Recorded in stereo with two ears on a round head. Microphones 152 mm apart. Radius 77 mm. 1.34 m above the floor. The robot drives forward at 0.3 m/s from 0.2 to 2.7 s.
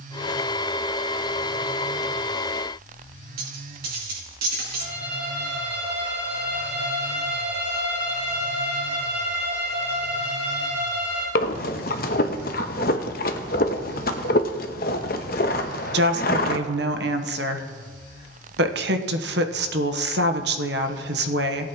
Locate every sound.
3.4 s a dropped coin: 55° right (ahead or behind), 5 m
4.8 s a violin: 10° right (ahead or behind), 6 m
11.3 s breathing: 55° left (ahead or behind), 0.9 m
15.9 s a woman speaking: 65° right (ahead or behind), 1.1 m